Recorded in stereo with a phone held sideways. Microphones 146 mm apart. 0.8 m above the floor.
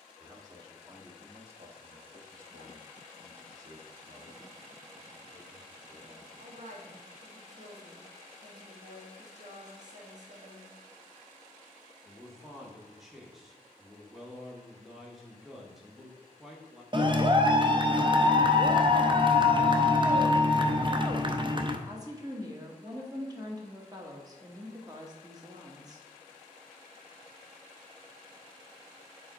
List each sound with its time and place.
0.2 s a man speaking: 25° right (ahead or behind), 1.5 m; by 6.3 s 35° right (ahead or behind), 2.5 m
6.4 s a woman speaking: 55° right (ahead or behind), 1.6 m
12.1 s a man speaking: centre (ahead or behind), 1.1 m
16.9 s a clap: 35° right (ahead or behind), 0.6 m
21.9 s a woman speaking: 25° right (ahead or behind), 1.1 m